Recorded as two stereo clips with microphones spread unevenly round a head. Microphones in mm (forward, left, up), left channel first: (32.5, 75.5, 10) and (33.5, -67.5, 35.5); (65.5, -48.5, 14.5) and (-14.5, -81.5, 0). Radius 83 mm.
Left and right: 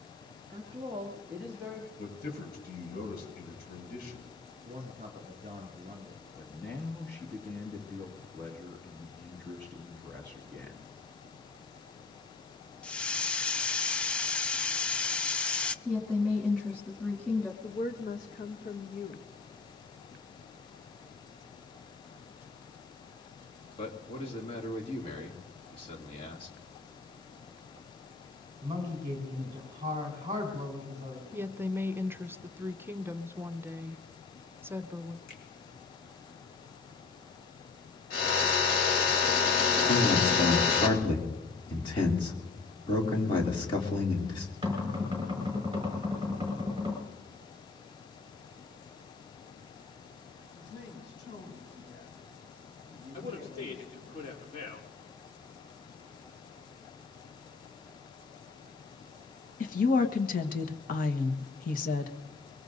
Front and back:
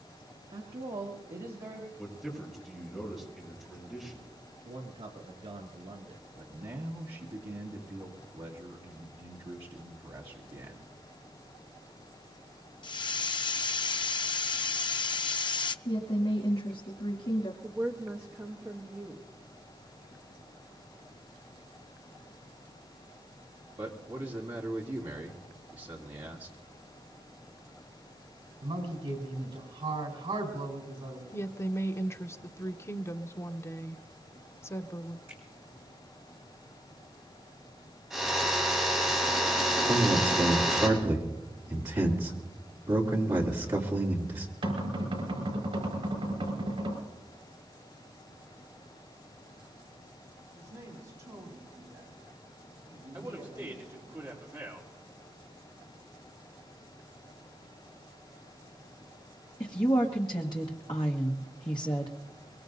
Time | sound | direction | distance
0.5 | a woman speaking | 150° right | 2.5 m
2.0 | a man speaking | 115° left | 6.5 m
4.7 | a man speaking | 145° right | 2 m
6.4 | a man speaking | 165° left | 1.8 m
12.8 | a hiss | 5° left | 0.5 m
15.8 | a woman speaking | 10° left | 2.5 m
17.6 | a woman speaking | 130° left | 0.9 m
23.8 | a man speaking | 145° left | 2.5 m
28.6 | a woman speaking | 165° right | 4.5 m
31.3 | a woman speaking | 15° right | 0.7 m
35.3 | a finger snap | 125° left | 4.5 m
38.1 | a drill | 115° left | 4 m
39.9 | a man speaking | 150° left | 3 m
44.6 | knocking | 155° right | 5 m
50.5 | a woman speaking | 155° left | 8 m
53.1 | a man speaking | 140° left | 3 m
59.6 | a woman speaking | 85° left | 1.3 m